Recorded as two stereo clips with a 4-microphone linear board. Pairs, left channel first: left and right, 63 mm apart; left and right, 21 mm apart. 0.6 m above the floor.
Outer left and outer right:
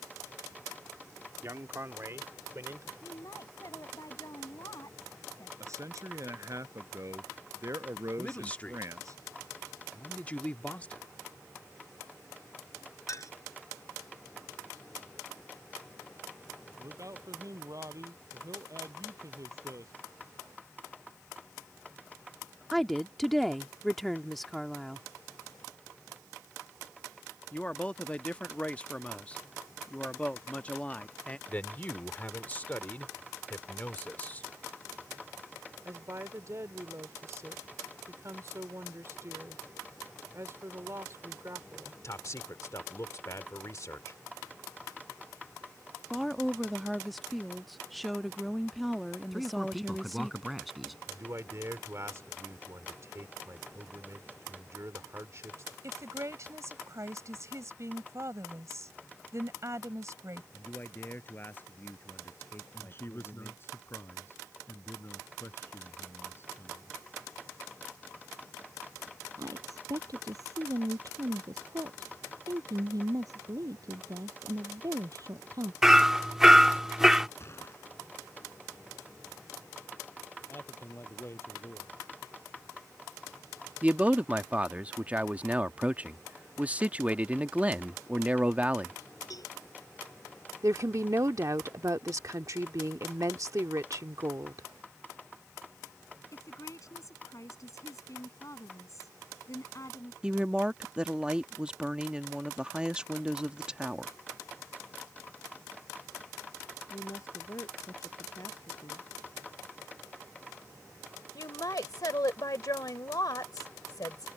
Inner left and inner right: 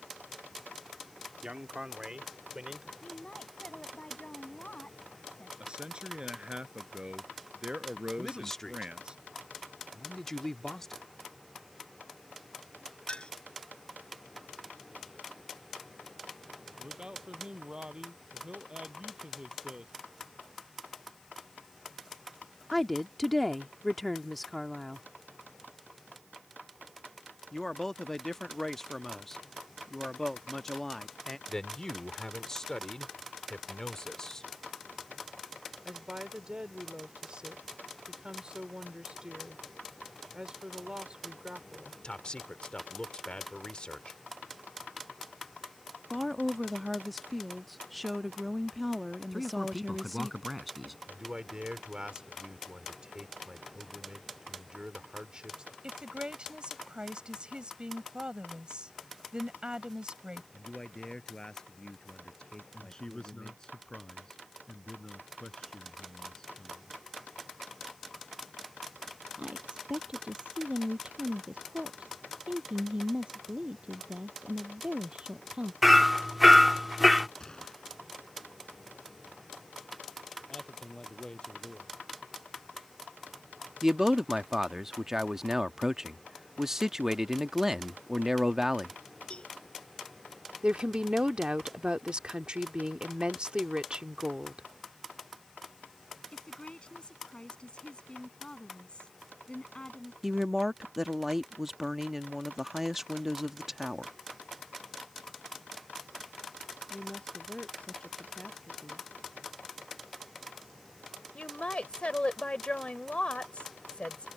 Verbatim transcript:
Young Conway, winning. You might settle it by drawing lots. A century and a half ago, there arose Middle in Street. France. When did you leave Boston? Look out for him, Robbie. He'll add you to his list. I did, today, returned Miss Carlyle. You are both of a different race from us. You are both much alike. And then you haven't studied hypnosis. As by the dead we love to sit, become so wondrous dear. As for the lost we grapple. Top secret stuff looks bad for research. Far over the harvest fields showed a growing pallor in Three the solitary sea. Three or four people could walk abreast easy. Do I dare to ask of you to undertake my pilgrimage to endure the hardships? If the greatness of Christ is his being fatherless, then Adam is great. And do I dare to ask of you to undertake my and she pilgrimage? She was not surprised and did not question him this time. I expected to see them return with his foot, thinking he must bleed to death in a very short time. Atherton led the way to the door. The abode of my fathers, which I was now approaching, was situated in a glen or narrow valley. There can be no doubt about this country being immensely rich in gold. If the greatness of Christ is his being fatherless, then Adam... He remarked that a light was burning in one of the highest windows of the tower. We must avert such a catastrophe. You might settle it by drawing lots, said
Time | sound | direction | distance
1.4 | a man speaking | 45° right (ahead or behind) | ?
3.0 | a woman speaking | 70° left (ahead or behind) | ?
5.6 | a man speaking | 55° right (ahead or behind) | ?
8.2 | a man speaking | 20° left (ahead or behind) | ?
13.1 | a clink | 60° left (ahead or behind) | ?
16.8 | a man speaking | 55° right (ahead or behind) | ?
22.7 | a woman speaking | centre (ahead or behind) | ?
27.5 | a man speaking | 20° left (ahead or behind) | ?
31.5 | a man speaking | 25° left (ahead or behind) | ?
35.9 | a woman speaking | 50° right (ahead or behind) | ?
42.0 | a man speaking | 55° left (ahead or behind) | ?
46.1 | a woman speaking | centre (ahead or behind) | ?
49.3 | a man speaking | centre (ahead or behind) | ?
51.1 | a man speaking | 50° right (ahead or behind) | ?
55.8 | a woman speaking | 55° right (ahead or behind) | ?
60.5 | a man speaking | 35° left (ahead or behind) | ?
62.7 | a man speaking | 40° left (ahead or behind) | ?
69.4 | a woman speaking | 60° right (ahead or behind) | ?
75.8 | hammering | 5° right (ahead or behind) | ?
77.4 | a gunshot | 45° left (ahead or behind) | ?
80.5 | a man speaking | 40° left (ahead or behind) | ?
83.8 | a man speaking | 25° right (ahead or behind) | ?
89.3 | a cowbell | 70° left (ahead or behind) | ?
90.6 | a woman speaking | 60° right (ahead or behind) | ?
96.3 | a woman speaking | 55° left (ahead or behind) | ?
100.2 | a woman speaking | 15° right (ahead or behind) | ?
106.9 | a woman speaking | 60° left (ahead or behind) | ?
111.3 | a woman speaking | 75° left (ahead or behind) | ?